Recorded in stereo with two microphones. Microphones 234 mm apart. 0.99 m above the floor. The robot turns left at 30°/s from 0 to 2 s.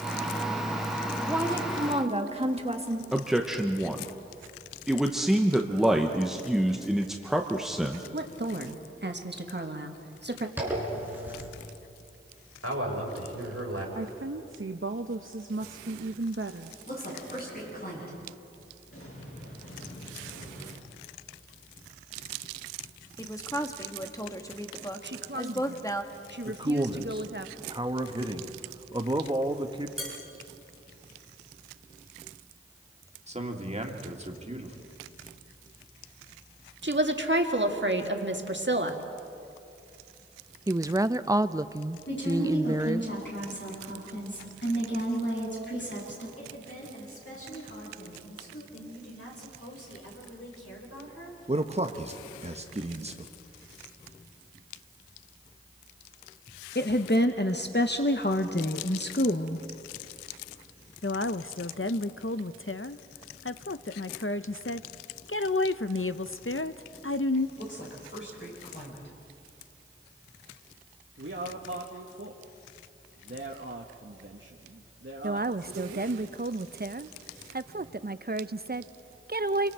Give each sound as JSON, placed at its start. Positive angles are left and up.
{"t": 1.3, "sound": "a woman speaking", "side_deg": -5, "distance_m": 1.6}
{"t": 3.1, "sound": "a man speaking", "side_deg": 0, "distance_m": 0.9}
{"t": 8.1, "sound": "a woman speaking", "side_deg": -50, "distance_m": 1.3}
{"t": 10.6, "sound": "a zipper", "side_deg": -5, "distance_m": 3.5}
{"t": 12.6, "sound": "a man speaking", "side_deg": -80, "distance_m": 4.5}
{"t": 13.9, "sound": "a woman speaking", "side_deg": -60, "distance_m": 0.7}
{"t": 16.9, "sound": "a woman speaking", "side_deg": 40, "distance_m": 9.5}
{"t": 18.9, "sound": "an explosion", "side_deg": 70, "distance_m": 8.5}
{"t": 23.2, "sound": "a woman speaking", "side_deg": 15, "distance_m": 1.3}
{"t": 25.0, "sound": "a woman speaking", "side_deg": -50, "distance_m": 1.1}
{"t": 26.5, "sound": "a man speaking", "side_deg": -20, "distance_m": 1.2}
{"t": 30.0, "sound": "dishes clattering", "side_deg": 65, "distance_m": 8.0}
{"t": 33.3, "sound": "a man speaking", "side_deg": -30, "distance_m": 1.8}
{"t": 36.8, "sound": "a woman speaking", "side_deg": -50, "distance_m": 1.6}
{"t": 40.7, "sound": "a woman speaking", "side_deg": -15, "distance_m": 0.5}
{"t": 42.1, "sound": "a woman speaking", "side_deg": 55, "distance_m": 7.0}
{"t": 46.4, "sound": "a woman speaking", "side_deg": 70, "distance_m": 8.0}
{"t": 48.7, "sound": "a woman speaking", "side_deg": 75, "distance_m": 4.5}
{"t": 51.5, "sound": "a man speaking", "side_deg": -25, "distance_m": 0.8}
{"t": 56.8, "sound": "a woman speaking", "side_deg": 45, "distance_m": 0.7}
{"t": 61.0, "sound": "a woman speaking", "side_deg": 60, "distance_m": 0.6}
{"t": 67.6, "sound": "a woman speaking", "side_deg": 55, "distance_m": 5.5}
{"t": 71.2, "sound": "a man speaking", "side_deg": -55, "distance_m": 1.2}
{"t": 75.2, "sound": "a woman speaking", "side_deg": -45, "distance_m": 0.6}